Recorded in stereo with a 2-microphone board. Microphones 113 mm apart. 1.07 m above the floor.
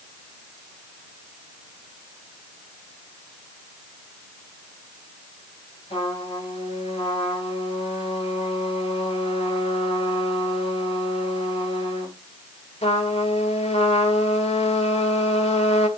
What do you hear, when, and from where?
5.9 s a trumpet: 50° left (ahead or behind), 4.5 m
12.8 s a trumpet: 70° left (ahead or behind), 1.7 m